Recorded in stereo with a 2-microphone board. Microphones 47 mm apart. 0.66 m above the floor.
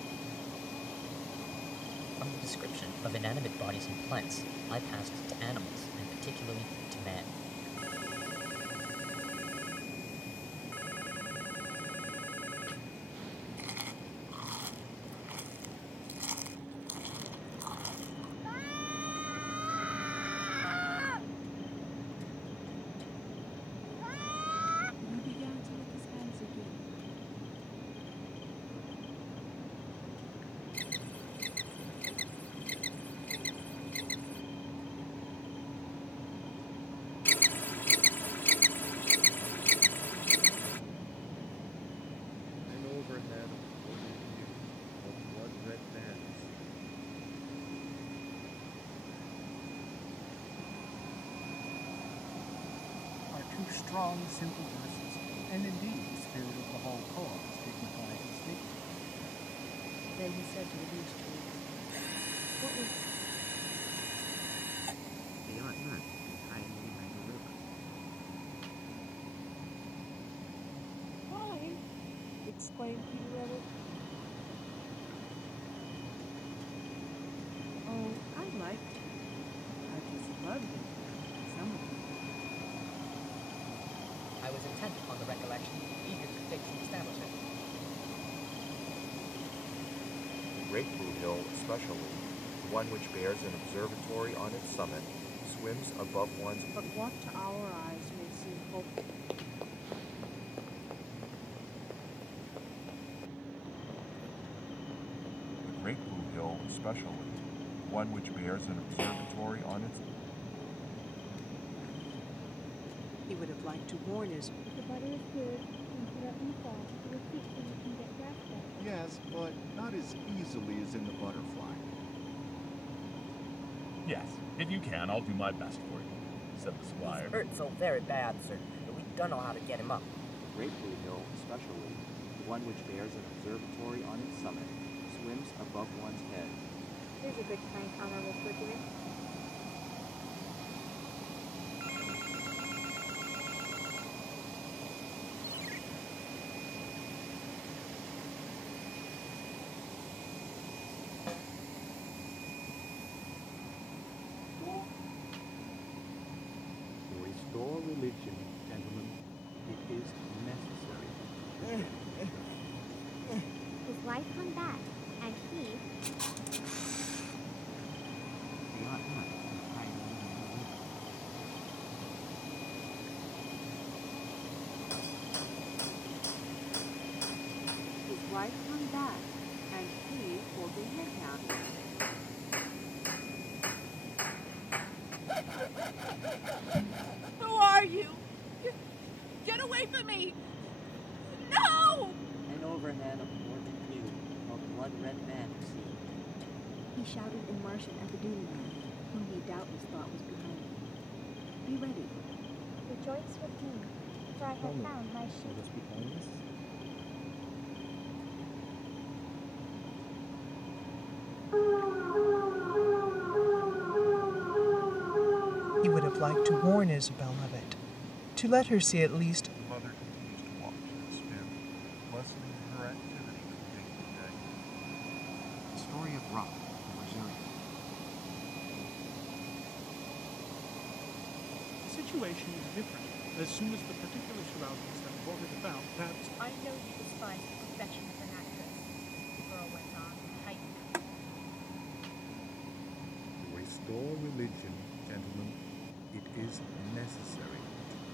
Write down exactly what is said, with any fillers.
From the description of inanimate bodies and plants, I passed to animals, and particularly to man. Strong, simple verses, and indeed the spirit of the whole cause dignified his statement. Then he said to the beech trees, "What is it?" They ought not to be hiding behind the river. "Why?" exclaimed Peter Rabbit. "Oh, I liked it. I just loved it. Some of it." I was intent upon the recollection, eager to take and establish it. The Grapefruit Hill, especially, one which bears an observatory on its summit, swims above one's... But what to our eyes may seem hopeful. The Grapefruit Hill, especially, one which bears an observatory on its... He would have liked to warn his... The butter is good, and put up in the fall, so it's good so you can get grass back. Yes, but not as easily as in the butterfly. Yes, if you can, I'll do my best for you, said the squire. He's hurt so very bad, sir, that we don't know how to get him up. Grapefruit Hill, especially, the one which bears an observatory on its summit, swims above one's head. Here's a good plank, Honorable Clergyman. Religion, gentlemen, it is necessary. His wife come back, and he... We ought not to hide in the river. His wife come back, and he for the head county. Who are you? Get away from me! No! And overhead a morbid view of blood-red man received. He shouted in Martian at the duty man, whom he doubtless thought was behind him. Be ready. Rejoice with me, for I have Tell found me. my sheep. Will this be kindness? He would have liked to warn Isabel of it, to let her see at least. The mother continues to watch and spin, lessening her activity from day to day. The story of Rock, the Brazilian. The situation is different as soon as the particular surroundings have brought it about that... I know you despise the perfection of an actress, the girl went on, tightening. To restore religion, gentlemen, it is necessary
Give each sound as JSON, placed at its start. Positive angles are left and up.
{"t": 2.2, "sound": "a man speaking", "side_deg": 0}
{"t": 7.8, "sound": "a ringtone", "side_deg": 40}
{"t": 13.6, "sound": "chewing", "side_deg": -50}
{"t": 18.4, "sound": "a shout", "side_deg": -30}
{"t": 25.0, "sound": "a woman speaking", "side_deg": 0}
{"t": 30.7, "sound": "an alarm", "side_deg": 35}
{"t": 37.2, "sound": "an alarm", "side_deg": 45}
{"t": 42.7, "sound": "a man speaking", "side_deg": -50}
{"t": 53.3, "sound": "a man speaking", "side_deg": 60}
{"t": 60.1, "sound": "a woman speaking", "side_deg": 0}
{"t": 61.9, "sound": "a drill", "side_deg": -45}
{"t": 65.5, "sound": "a man speaking", "side_deg": -85}
{"t": 71.3, "sound": "a woman speaking", "side_deg": 55}
{"t": 77.9, "sound": "a woman speaking", "side_deg": -45}
{"t": 84.4, "sound": "a man speaking", "side_deg": 30}
{"t": 90.6, "sound": "a man speaking", "side_deg": 45}
{"t": 96.8, "sound": "a woman speaking", "side_deg": -25}
{"t": 99.0, "sound": "running footsteps", "side_deg": -15}
{"t": 105.7, "sound": "a man speaking", "side_deg": 45}
{"t": 109.0, "sound": "a snare drum", "side_deg": 35}
{"t": 113.3, "sound": "a woman speaking", "side_deg": 10}
{"t": 114.7, "sound": "a woman speaking", "side_deg": 40}
{"t": 118.8, "sound": "a man speaking", "side_deg": 5}
{"t": 124.1, "sound": "a man speaking", "side_deg": 0}
{"t": 127.0, "sound": "a man speaking", "side_deg": 50}
{"t": 130.4, "sound": "a man speaking", "side_deg": -20}
{"t": 137.2, "sound": "a woman speaking", "side_deg": -70}
{"t": 141.8, "sound": "a phone ringing", "side_deg": -70}
{"t": 145.4, "sound": "a ringtone", "side_deg": -65}
{"t": 151.3, "sound": "a snare drum", "side_deg": 15}
{"t": 154.6, "sound": "a child speaking", "side_deg": 80}
{"t": 157.1, "sound": "a man speaking", "side_deg": 35}
{"t": 161.6, "sound": "crying", "side_deg": 60}
{"t": 163.9, "sound": "a woman speaking", "side_deg": -30}
{"t": 166.0, "sound": "a camera shutter", "side_deg": 15}
{"t": 168.7, "sound": "a man speaking", "side_deg": 75}
{"t": 174.9, "sound": "hammering", "side_deg": 60}
{"t": 178.1, "sound": "a woman speaking", "side_deg": 60}
{"t": 181.5, "sound": "hammering", "side_deg": 35}
{"t": 185.3, "sound": "scissors", "side_deg": 10}
{"t": 187.4, "sound": "a shout", "side_deg": -55}
{"t": 192.5, "sound": "a man speaking", "side_deg": 0}
{"t": 197.0, "sound": "a woman speaking", "side_deg": 25}
{"t": 202.9, "sound": "a woman speaking", "side_deg": -20}
{"t": 204.6, "sound": "a man speaking", "side_deg": 60}
{"t": 211.5, "sound": "an alarm", "side_deg": 0}
{"t": 215.8, "sound": "a woman speaking", "side_deg": 10}
{"t": 219.6, "sound": "a man speaking", "side_deg": -55}
{"t": 225.7, "sound": "a man speaking", "side_deg": 0}
{"t": 231.8, "sound": "a man speaking", "side_deg": -20}
{"t": 236.4, "sound": "a woman speaking", "side_deg": 30}
{"t": 240.9, "sound": "boiling", "side_deg": -60}
{"t": 243.4, "sound": "a man speaking", "side_deg": 75}